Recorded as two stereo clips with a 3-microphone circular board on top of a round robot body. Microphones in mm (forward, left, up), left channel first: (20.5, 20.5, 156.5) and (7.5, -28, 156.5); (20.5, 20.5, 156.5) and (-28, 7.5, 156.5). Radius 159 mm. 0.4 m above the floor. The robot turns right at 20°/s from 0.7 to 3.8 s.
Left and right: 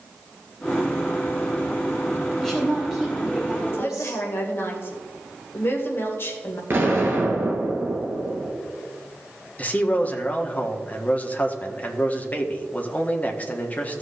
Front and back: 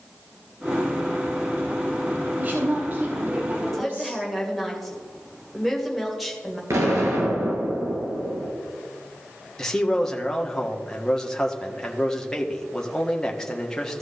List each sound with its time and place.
2.4 s a woman speaking: 155° left, 2 m; by 4.2 s 175° right, 2 m
3.7 s a woman speaking: 105° left, 2.5 m
6.7 s an explosion: 150° right, 1.9 m
9.6 s a man speaking: 85° left, 1.5 m